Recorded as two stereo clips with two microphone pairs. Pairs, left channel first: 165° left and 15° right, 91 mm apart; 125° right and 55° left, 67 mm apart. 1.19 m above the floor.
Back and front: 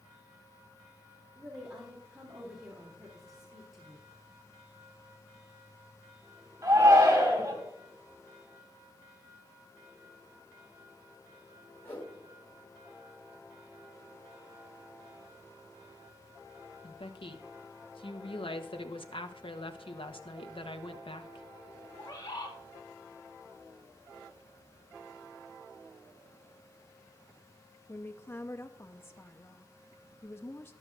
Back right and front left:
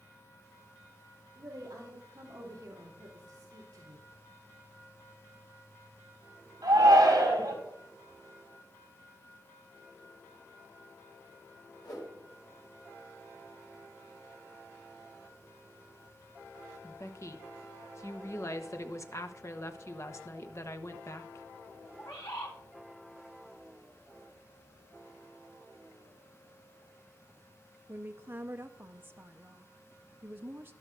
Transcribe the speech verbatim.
Willie, I have come over here on purpose to speak to you. Becky, do you realize that it was after I left you last night that I went back? When we clambered up on Spy Rock, he was more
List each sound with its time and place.
1.4 s a woman speaking: 30° left, 2.5 m
6.6 s a shout: 30° left, 5 m
11.8 s a whoosh: 130° right, 4.5 m
16.8 s a woman speaking: 175° right, 0.9 m
22.0 s a bird: 150° right, 2 m
27.9 s a woman speaking: 105° left, 0.8 m